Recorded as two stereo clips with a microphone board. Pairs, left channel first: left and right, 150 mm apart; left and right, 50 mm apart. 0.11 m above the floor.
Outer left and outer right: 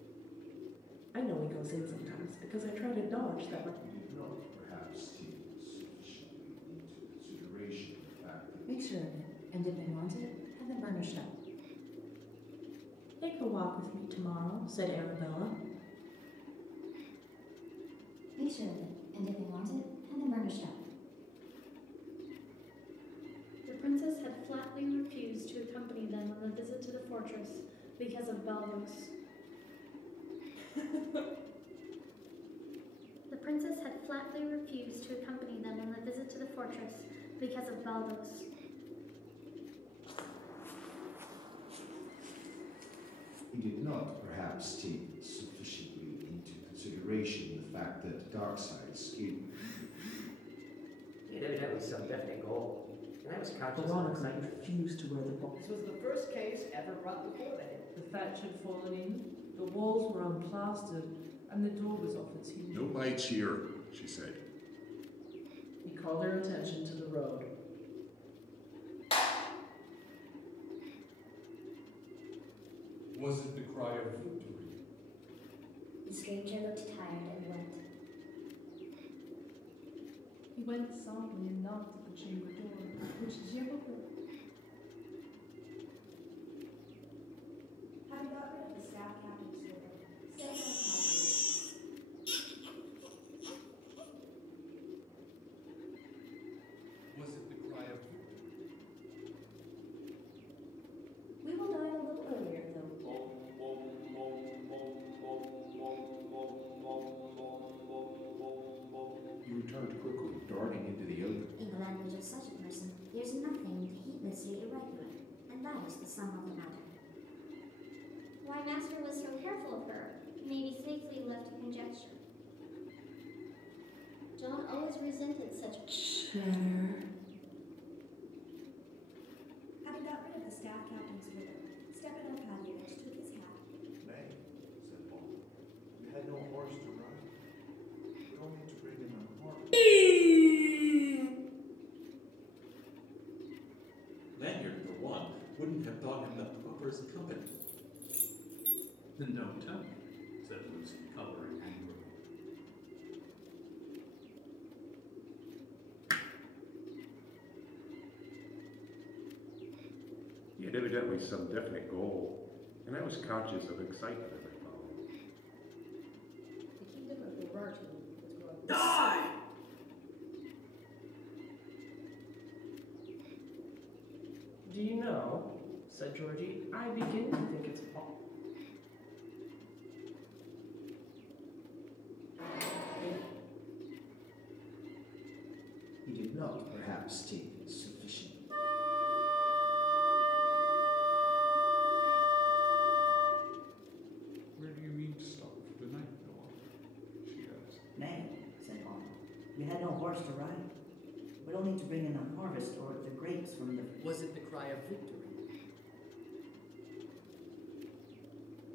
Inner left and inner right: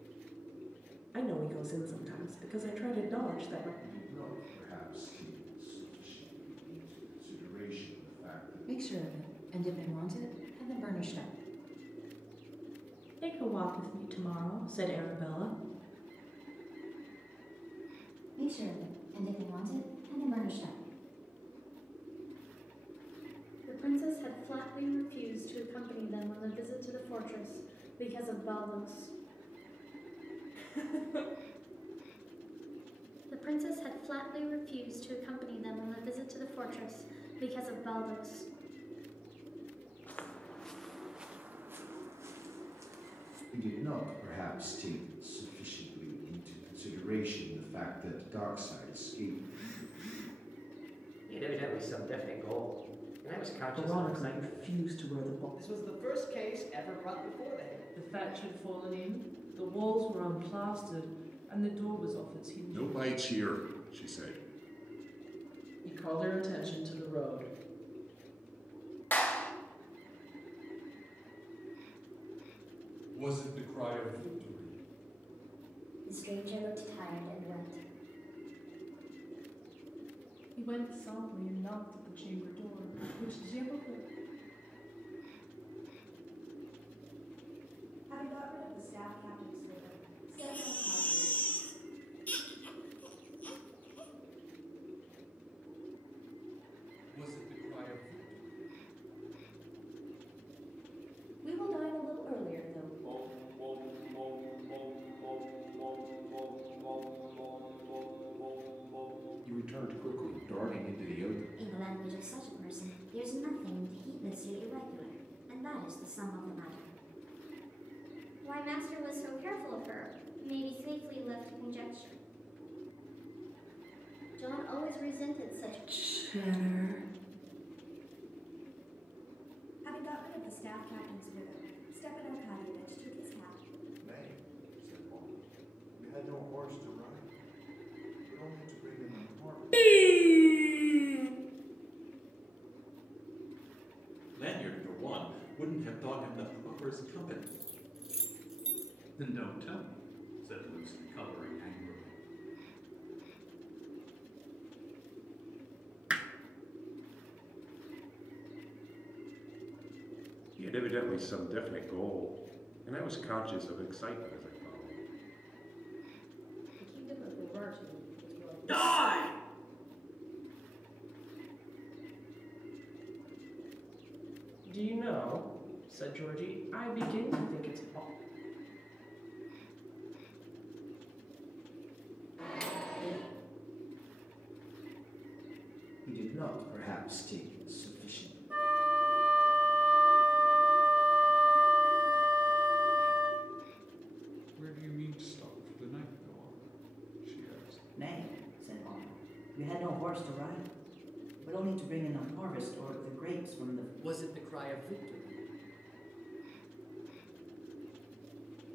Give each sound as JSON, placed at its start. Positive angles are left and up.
{"t": 1.1, "sound": "a woman speaking", "side_deg": -5, "distance_m": 2.0}
{"t": 3.8, "sound": "a man speaking", "side_deg": -50, "distance_m": 3.5}
{"t": 8.7, "sound": "a woman speaking", "side_deg": 15, "distance_m": 1.6}
{"t": 13.2, "sound": "a woman speaking", "side_deg": 30, "distance_m": 1.5}
{"t": 18.4, "sound": "a woman speaking", "side_deg": -55, "distance_m": 2.5}
{"t": 23.7, "sound": "a woman speaking", "side_deg": 55, "distance_m": 2.0}
{"t": 30.6, "sound": "laughter", "side_deg": 40, "distance_m": 1.6}
{"t": 33.3, "sound": "a woman speaking", "side_deg": 10, "distance_m": 1.1}
{"t": 40.1, "sound": "footsteps", "side_deg": 35, "distance_m": 0.8}
{"t": 43.5, "sound": "a man speaking", "side_deg": -55, "distance_m": 3.0}
{"t": 49.4, "sound": "a phone buzzing", "side_deg": -15, "distance_m": 2.0}
{"t": 51.3, "sound": "a man speaking", "side_deg": 20, "distance_m": 1.7}
{"t": 53.8, "sound": "a woman speaking", "side_deg": 0, "distance_m": 2.5}
{"t": 55.6, "sound": "a man speaking", "side_deg": 10, "distance_m": 2.0}
{"t": 58.0, "sound": "a woman speaking", "side_deg": -25, "distance_m": 1.9}
{"t": 62.7, "sound": "a man speaking", "side_deg": 0, "distance_m": 1.1}
{"t": 65.8, "sound": "a woman speaking", "side_deg": 15, "distance_m": 2.0}
{"t": 69.1, "sound": "a clap", "side_deg": 45, "distance_m": 1.3}
{"t": 73.2, "sound": "a man speaking", "side_deg": -15, "distance_m": 3.5}
{"t": 76.1, "sound": "a woman speaking", "side_deg": -65, "distance_m": 3.0}
{"t": 80.6, "sound": "a woman speaking", "side_deg": 35, "distance_m": 3.0}
{"t": 82.9, "sound": "an explosion", "side_deg": 30, "distance_m": 1.2}
{"t": 88.1, "sound": "a woman speaking", "side_deg": -55, "distance_m": 3.5}
{"t": 90.4, "sound": "a baby crying", "side_deg": 35, "distance_m": 0.9}
{"t": 97.1, "sound": "a man speaking", "side_deg": 5, "distance_m": 1.6}
{"t": 101.4, "sound": "a woman speaking", "side_deg": -20, "distance_m": 3.0}
{"t": 103.0, "sound": "singing", "side_deg": -45, "distance_m": 3.5}
{"t": 109.5, "sound": "a man speaking", "side_deg": -20, "distance_m": 2.5}
{"t": 111.6, "sound": "a woman speaking", "side_deg": -20, "distance_m": 1.4}
{"t": 118.4, "sound": "a woman speaking", "side_deg": -40, "distance_m": 1.7}
{"t": 124.4, "sound": "a woman speaking", "side_deg": 35, "distance_m": 1.7}
{"t": 125.9, "sound": "a woman speaking", "side_deg": -40, "distance_m": 1.5}
{"t": 129.8, "sound": "a woman speaking", "side_deg": 50, "distance_m": 2.0}
{"t": 134.0, "sound": "a man speaking", "side_deg": -55, "distance_m": 2.5}
{"t": 139.7, "sound": "singing", "side_deg": 40, "distance_m": 0.8}
{"t": 144.4, "sound": "a man speaking", "side_deg": 25, "distance_m": 1.7}
{"t": 147.5, "sound": "keys jangling", "side_deg": -10, "distance_m": 1.0}
{"t": 149.2, "sound": "a man speaking", "side_deg": 30, "distance_m": 2.0}
{"t": 156.1, "sound": "hammering", "side_deg": -25, "distance_m": 0.6}
{"t": 160.6, "sound": "a man speaking", "side_deg": 10, "distance_m": 1.1}
{"t": 166.8, "sound": "a woman speaking", "side_deg": -20, "distance_m": 1.7}
{"t": 168.7, "sound": "a shout", "side_deg": 20, "distance_m": 1.1}
{"t": 174.7, "sound": "a woman speaking", "side_deg": 15, "distance_m": 1.5}
{"t": 177.0, "sound": "tapping", "side_deg": 10, "distance_m": 2.5}
{"t": 182.4, "sound": "a microwave", "side_deg": 15, "distance_m": 1.6}
{"t": 186.1, "sound": "a man speaking", "side_deg": 40, "distance_m": 1.8}
{"t": 188.5, "sound": "a flute", "side_deg": -30, "distance_m": 1.0}
{"t": 194.6, "sound": "a man speaking", "side_deg": -15, "distance_m": 1.5}
{"t": 198.0, "sound": "a man speaking", "side_deg": -50, "distance_m": 1.8}
{"t": 204.0, "sound": "a man speaking", "side_deg": 0, "distance_m": 1.1}